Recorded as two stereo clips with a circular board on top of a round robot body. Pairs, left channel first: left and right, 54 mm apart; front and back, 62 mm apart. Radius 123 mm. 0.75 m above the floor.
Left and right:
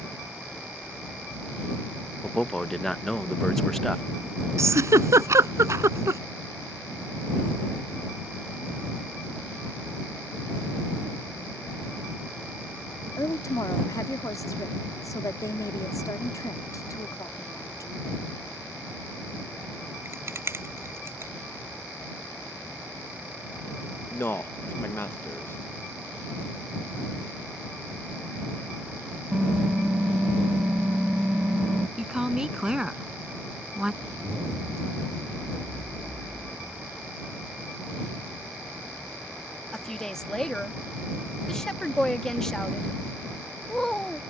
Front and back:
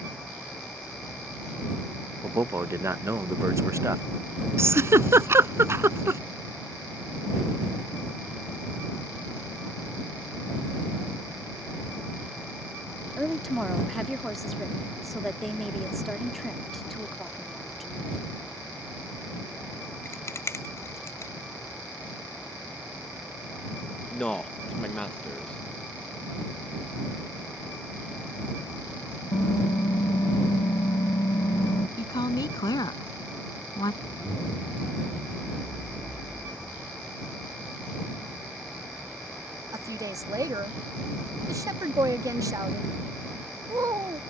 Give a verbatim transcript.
Well, Popo did not know the birds were stuffed. Early tomorrow, have your horses ready, so that they may be at starting trim till two o'clock in the afternoon. No, it's my master's. You call me Clara. What? A few days later, the shepherd boy again shouted, "Whoa!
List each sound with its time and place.
2.2 s a man speaking: 170° left
4.6 s a giggle: 130° right
13.2 s a woman speaking: 90° left
20.1 s a rattle: 50° right
24.1 s a man speaking: 70° left
29.3 s typing on a keyboard: 20° right
32.0 s a woman speaking: 15° right
34.0 s a zipper: 60° right
39.7 s a woman speaking: 170° left